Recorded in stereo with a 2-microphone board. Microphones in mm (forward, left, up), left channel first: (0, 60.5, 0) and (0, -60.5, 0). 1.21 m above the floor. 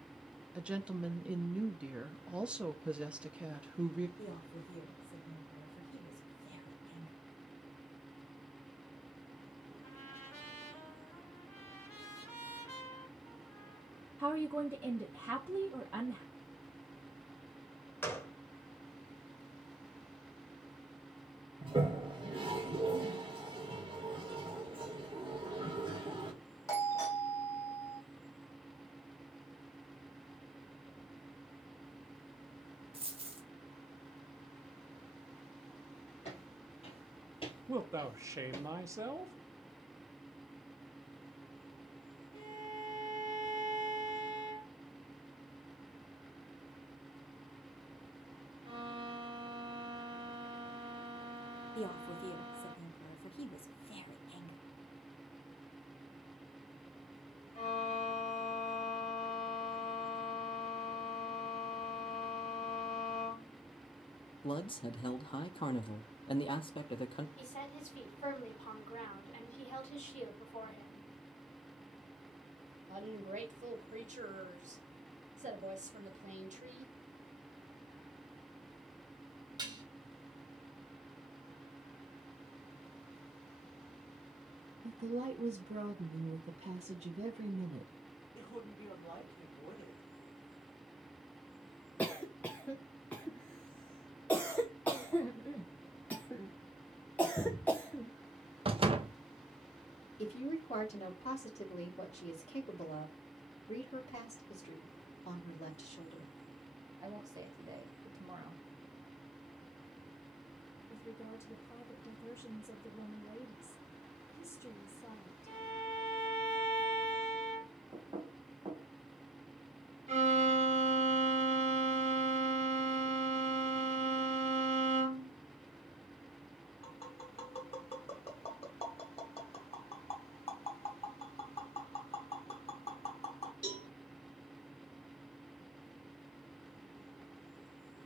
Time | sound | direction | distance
0.6 | a woman speaking | 10° right (ahead or behind) | 0.5 m
4.2 | a woman speaking | 75° left (ahead or behind) | 3 m
9.8 | a trumpet | 25° left (ahead or behind) | 2.5 m
14.2 | a woman speaking | 15° right (ahead or behind) | 0.6 m
18.0 | a gunshot | 20° left (ahead or behind) | 0.9 m
21.6 | a toilet flushing | 45° right (ahead or behind) | 1.2 m
26.7 | a doorbell | 25° left (ahead or behind) | 1.9 m
32.9 | a dropped coin | 50° right (ahead or behind) | 0.8 m
36.2 | footsteps | 60° left (ahead or behind) | 2.5 m
37.7 | a man speaking | 25° right (ahead or behind) | 0.8 m
42.3 | a violin | 40° left (ahead or behind) | 1.8 m
48.6 | a violin | 45° right (ahead or behind) | 0.8 m
51.8 | a woman speaking | 50° left (ahead or behind) | 0.7 m
57.5 | a violin | 75° left (ahead or behind) | 2.5 m
64.4 | a man speaking | 45° left (ahead or behind) | 0.6 m
67.4 | a woman speaking | 70° left (ahead or behind) | 3 m
72.9 | a woman speaking | 80° right | 1.4 m
79.6 | dishes clattering | 35° right (ahead or behind) | 1.2 m
84.8 | a woman speaking | 65° right (ahead or behind) | 0.8 m
88.3 | a woman speaking | 45° left (ahead or behind) | 3 m
92.0 | a cough | 10° left (ahead or behind) | 0.6 m
98.7 | a door slam | 50° right (ahead or behind) | 0.7 m
100.2 | a woman speaking | 60° left (ahead or behind) | 2 m
107.0 | a woman speaking | 30° right (ahead or behind) | 1.2 m
110.9 | a woman speaking | 20° left (ahead or behind) | 1.2 m
115.5 | a violin | 55° left (ahead or behind) | 3 m
117.9 | knocking | 40° right (ahead or behind) | 0.7 m
120.1 | a violin | 70° right (ahead or behind) | 0.8 m
126.8 | tapping | 55° left (ahead or behind) | 1.0 m
133.6 | a cowbell | 30° left (ahead or behind) | 2.5 m